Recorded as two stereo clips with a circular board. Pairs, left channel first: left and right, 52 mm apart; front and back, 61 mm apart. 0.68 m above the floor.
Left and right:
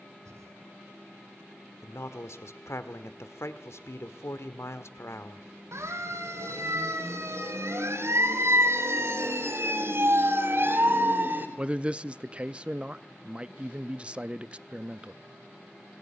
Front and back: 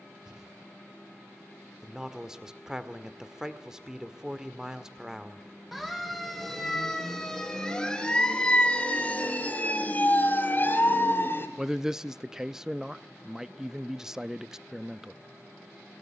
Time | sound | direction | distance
0.2 | breathing | 105° right | 5.5 m
1.8 | a man speaking | 100° left | 1.8 m
5.7 | a siren | 95° right | 4 m
11.6 | a man speaking | 115° right | 0.5 m